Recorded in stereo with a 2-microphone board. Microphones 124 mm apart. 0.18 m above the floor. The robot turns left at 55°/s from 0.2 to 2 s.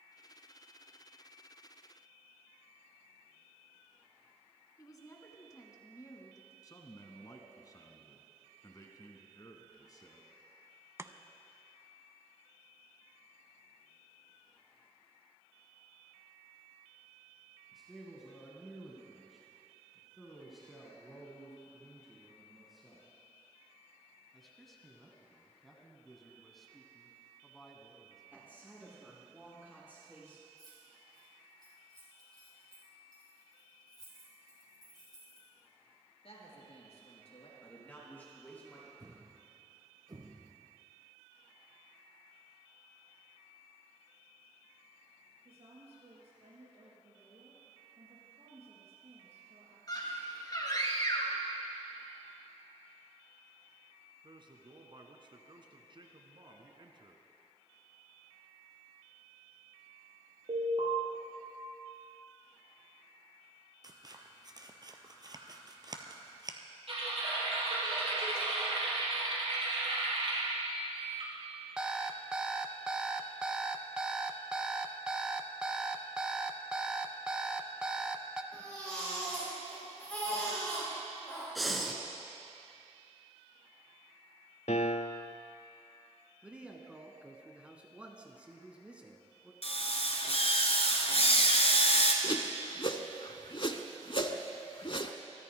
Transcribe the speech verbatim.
He was never content merely to... Some men liked the sound of it, and they came to hear it, he said. The stables are nearly finished. A thoroughly stout, well-roofed lean-to on the north side. As Chris came up with him, Captain Blizzard was speaking of Ida. At sight of her, Walcott's face... That has a Danish swing to it. I did not wish to waste my... His arms were extended over the rail, and the palms of his hands fell out. There's the door by which the ghost of Jacob Marley entered. Lydia and Carl go through the house at once and see who's missing. What?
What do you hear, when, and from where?
4.8 s a woman speaking: 30° left (ahead or behind), 1.5 m
6.6 s a man speaking: 30° left (ahead or behind), 1.4 m
11.0 s chopping: 25° right (ahead or behind), 0.5 m
17.7 s a man speaking: centre (ahead or behind), 2.0 m
24.3 s a man speaking: centre (ahead or behind), 1.5 m
28.3 s a woman speaking: 15° right (ahead or behind), 5 m
30.6 s keys jangling: 35° right (ahead or behind), 4.5 m
36.2 s a woman speaking: 55° left (ahead or behind), 3.5 m
37.6 s a man speaking: 15° left (ahead or behind), 3.5 m
39.0 s a thud: 30° right (ahead or behind), 2 m
45.5 s a woman speaking: 65° right (ahead or behind), 3.5 m
49.9 s a scream: 35° left (ahead or behind), 2.5 m
54.2 s a man speaking: 45° right (ahead or behind), 1.4 m
60.5 s an alarm: 75° right (ahead or behind), 3.5 m
63.8 s scissors: 35° right (ahead or behind), 1.0 m
66.9 s typing on a keyboard: 55° right (ahead or behind), 5 m
71.8 s an alarm clock: 10° right (ahead or behind), 0.6 m
78.5 s a baby crying: 10° left (ahead or behind), 6.5 m
81.5 s breathing: centre (ahead or behind), 1.4 m
84.7 s a piano: 80° left, 0.6 m
86.4 s a man speaking: 10° right (ahead or behind), 1.4 m
89.6 s a drill: 60° left (ahead or behind), 1.3 m
92.2 s a whoosh: 45° left (ahead or behind), 0.7 m